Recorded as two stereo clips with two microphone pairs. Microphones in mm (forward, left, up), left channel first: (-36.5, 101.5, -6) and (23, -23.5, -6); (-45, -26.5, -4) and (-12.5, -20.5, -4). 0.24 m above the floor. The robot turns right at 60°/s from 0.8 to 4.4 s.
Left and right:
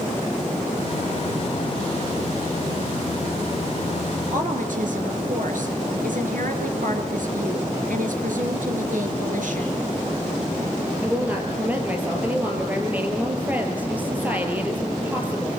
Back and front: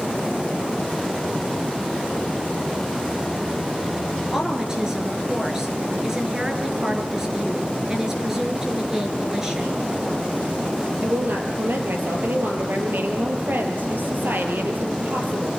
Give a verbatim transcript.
Automatism, of course, is inherently part of this view and is presumed to negate volition. I will not torment myself any longer by remaining among friends whose society it is impossible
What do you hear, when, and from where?
4.3 s a woman speaking: 70° right, 3.5 m; by 9.7 s 65° right, 3.5 m
11.0 s a woman speaking: 15° left, 5 m